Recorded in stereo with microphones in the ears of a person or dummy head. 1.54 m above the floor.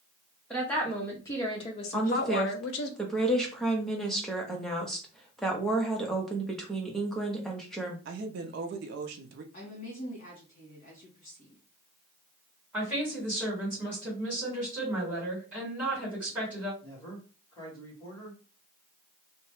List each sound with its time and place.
0.5 s a woman speaking: 5° left (ahead or behind), 1.2 m; by 2.9 s 65° left (ahead or behind), 0.5 m
1.9 s a woman speaking: centre (ahead or behind), 0.7 m
8.1 s a woman speaking: 60° right (ahead or behind), 0.6 m
9.5 s a woman speaking: 45° left (ahead or behind), 1.6 m
12.7 s a woman speaking: 5° right (ahead or behind), 2 m
16.8 s a man speaking: 20° left (ahead or behind), 1.6 m